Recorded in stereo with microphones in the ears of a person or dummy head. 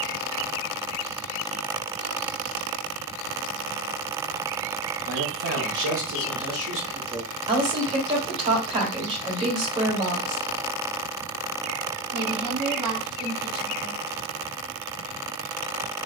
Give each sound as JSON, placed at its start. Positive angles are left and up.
{"t": 5.0, "sound": "a man speaking", "side_deg": -70, "distance_m": 1.6}
{"t": 7.5, "sound": "a woman speaking", "side_deg": -25, "distance_m": 2.0}
{"t": 12.1, "sound": "a woman speaking", "side_deg": -25, "distance_m": 1.4}